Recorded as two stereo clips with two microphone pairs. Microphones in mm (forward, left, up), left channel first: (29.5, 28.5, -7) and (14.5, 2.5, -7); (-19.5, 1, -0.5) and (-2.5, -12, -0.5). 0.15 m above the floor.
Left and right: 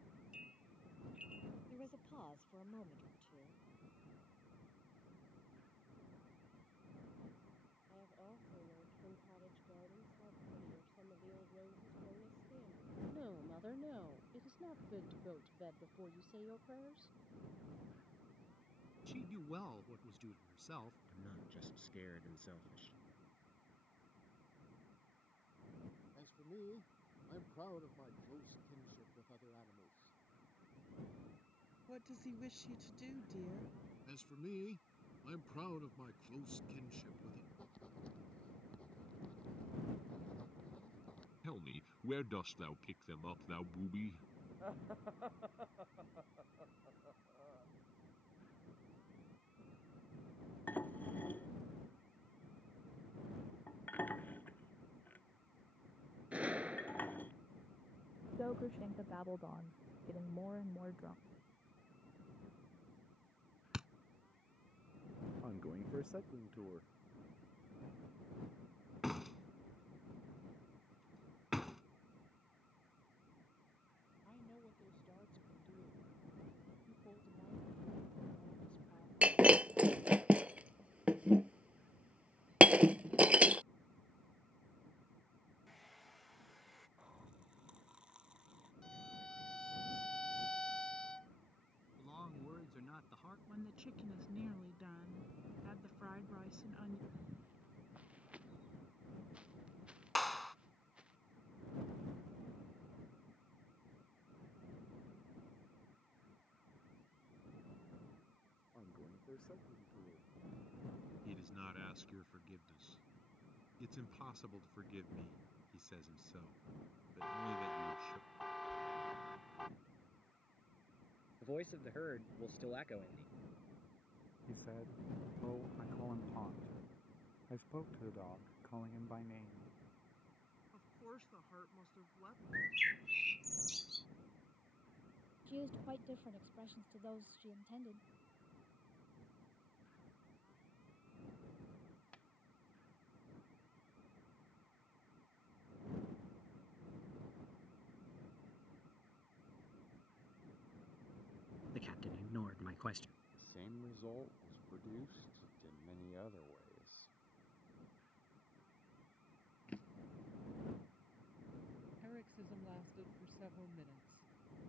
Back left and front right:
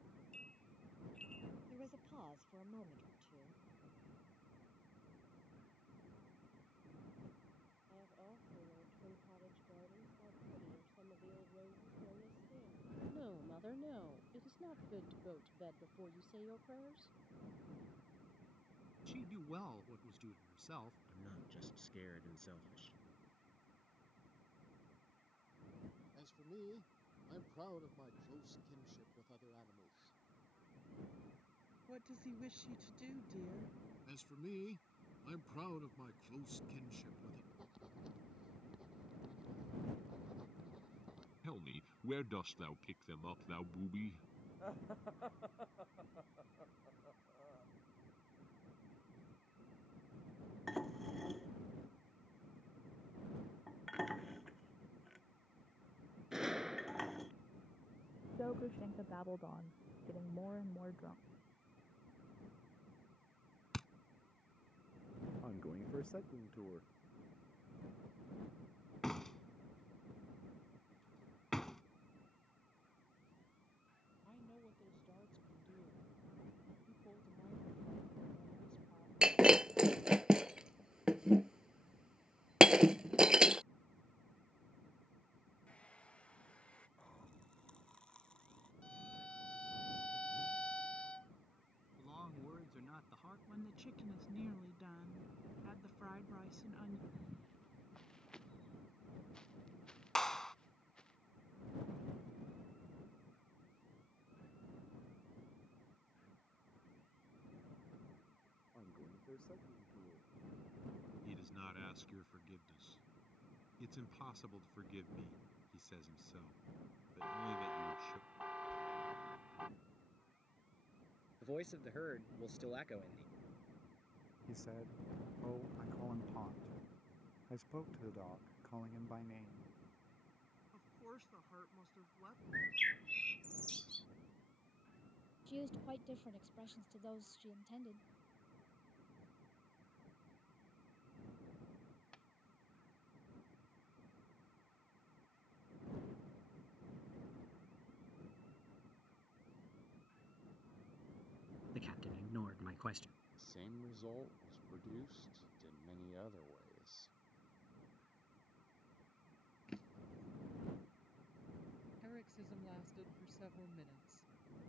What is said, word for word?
There was a pause for a moment or two. I have often looked in cottage gardens how pretty are some of the old roses grown as stands. No, mother, no. It is not good to go to bed before you say your prayers. She knew well what was due to herself. I'm not just scared and selfish. As for me, I'm proud of my close kinship with other animals. What does he wish you to do, dear? As for me, I'm proud of my close kinship with it. Tell me, where dost thou pick them up, thou booby? So Grushenka babbled on, getting more and more drunk. I'm going for a cycling tour. I know what those darts can do. He pulled a microphone from one of his Long words are not the heart. When the chicken is nearly done, add the fried rice and onion. I'm going for a cycling tour. He does not ask your forgiveness. It's impossible to forgive me, he says himself, but only that you would show. The voice of the herd will still echo in thee. He said, "Oh, I call him Pont." I spoke to the dog, calling him by name. Of course the heart must have left me. She used quite different expressions to those she intended. The captain ignored my question. The same result was produced in many other ways. Paroxysm lasted for several minutes.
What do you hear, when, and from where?
0.3 s a bell: 175° right
1.7 s a woman speaking: 10° left
7.9 s a woman speaking: 5° right
13.1 s a woman speaking: 70° right
19.1 s a man speaking: 30° right
21.1 s a man speaking: 95° left
26.1 s a man speaking: 50° left
31.9 s a woman speaking: 40° right
34.1 s a man speaking: 85° left
37.5 s writing: 10° left
41.4 s a man speaking: straight ahead
44.6 s laughter: 160° right
50.7 s dishes clattering: 60° left
56.3 s a gunshot: 95° right
58.4 s a woman speaking: 140° left
63.7 s a thud: 170° right
65.4 s a man speaking: straight behind
69.0 s a door slam: 160° left
74.2 s a woman speaking: 105° left
79.2 s breaking glass: 80° right
85.7 s a hair dryer: 150° left
87.0 s a pop: straight behind
88.8 s a violin: 125° left
92.0 s a man speaking: straight ahead
93.5 s a woman speaking: 90° right
97.1 s footsteps: 95° right; by 101.2 s 175° right
100.2 s a clap: 145° left
108.7 s a man speaking: 115° left
111.2 s a man speaking: 85° right
117.2 s a buzzer: 35° right
118.7 s a whoosh: 135° right
121.4 s a man speaking: 75° left
124.5 s a man speaking: 65° left
130.7 s a woman speaking: 40° left
132.5 s a bird: 155° left
135.5 s a woman speaking: 130° right
142.1 s tapping: 105° left
151.7 s a man speaking: straight ahead
153.4 s a man speaking: 75° left
159.7 s a drawer: 90° left
162.0 s a woman speaking: 105° right